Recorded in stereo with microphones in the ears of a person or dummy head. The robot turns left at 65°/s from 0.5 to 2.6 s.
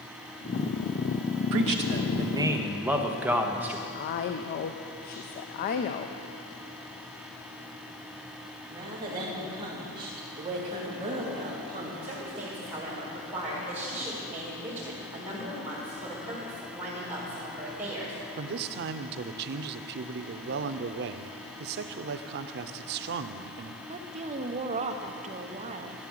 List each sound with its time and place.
1.5 s a man speaking: 105° right, 1.1 m; by 3.9 s 175° right, 1.1 m
4.0 s a woman speaking: 45° left (ahead or behind), 0.6 m
8.7 s a woman speaking: 20° right (ahead or behind), 3 m
12.0 s a woman speaking: 10° right (ahead or behind), 4.5 m
18.4 s a man speaking: 55° right (ahead or behind), 0.5 m
23.9 s a woman speaking: 35° right (ahead or behind), 1.0 m